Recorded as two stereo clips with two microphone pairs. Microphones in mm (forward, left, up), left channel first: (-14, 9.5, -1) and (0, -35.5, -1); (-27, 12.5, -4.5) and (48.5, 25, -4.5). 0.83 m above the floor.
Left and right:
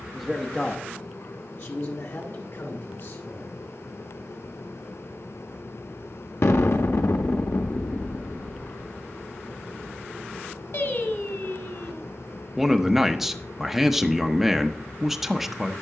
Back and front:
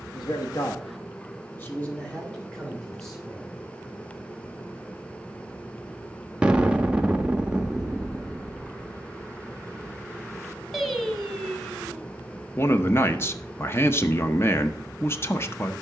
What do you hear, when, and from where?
0.1 s a man speaking: 165° right, 1.1 m; by 3.5 s 95° left, 2.5 m
6.4 s an explosion: 85° left, 0.6 m
10.7 s singing: 95° left, 1.0 m
12.6 s a man speaking: 155° right, 0.6 m